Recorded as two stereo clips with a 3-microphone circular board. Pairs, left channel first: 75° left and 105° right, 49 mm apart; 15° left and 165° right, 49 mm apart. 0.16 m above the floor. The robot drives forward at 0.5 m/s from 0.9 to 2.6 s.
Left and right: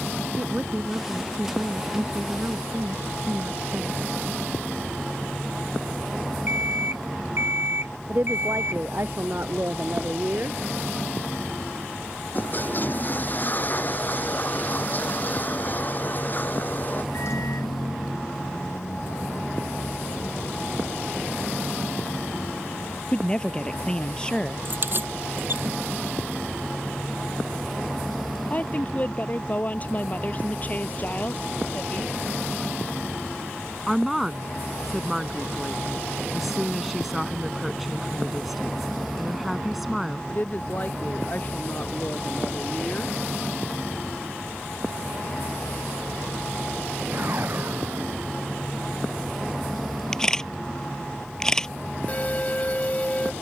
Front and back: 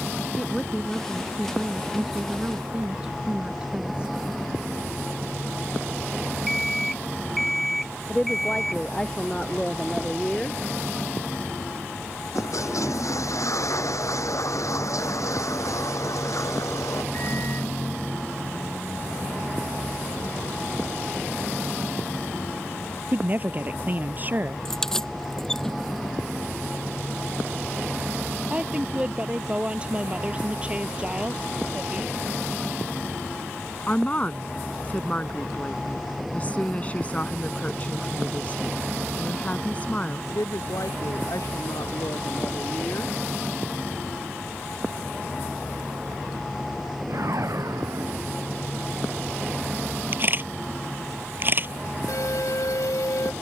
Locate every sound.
0.4 s a woman speaking: 70° right; by 4.1 s 105° right
6.5 s an alarm clock: 70° right
8.1 s a woman speaking: 65° right
12.3 s a toilet flushing: 20° left
17.1 s a microwave: 55° left
23.1 s a woman speaking: 140° left
24.6 s keys jangling: 65° right
28.5 s a woman speaking: 125° left
33.9 s a woman speaking: 25° right
40.3 s a woman speaking: 15° left
47.1 s a whoosh: 150° right
50.1 s a camera shutter: 150° left
52.1 s an alarm: 10° left